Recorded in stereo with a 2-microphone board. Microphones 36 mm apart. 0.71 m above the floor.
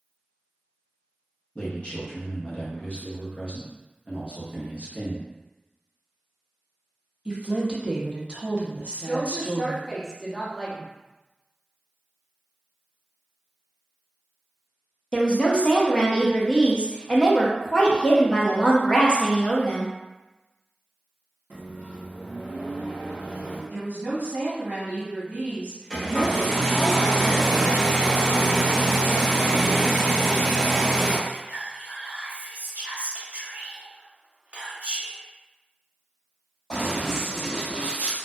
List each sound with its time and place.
1.6 s a man speaking: 30° left (ahead or behind), 0.8 m
7.2 s a woman speaking: 30° right (ahead or behind), 0.6 m
9.0 s a woman speaking: 10° left (ahead or behind), 0.7 m
15.1 s a woman speaking: 25° left (ahead or behind), 0.5 m
21.5 s a microwave: 55° right (ahead or behind), 1.1 m
23.7 s a woman speaking: 45° right (ahead or behind), 1.0 m
25.9 s a hair dryer: 15° left (ahead or behind), 0.8 m
31.3 s whispering: 40° right (ahead or behind), 0.8 m
36.7 s running footsteps: 20° left (ahead or behind), 1.4 m; by 38.2 s 45° right (ahead or behind), 1.1 m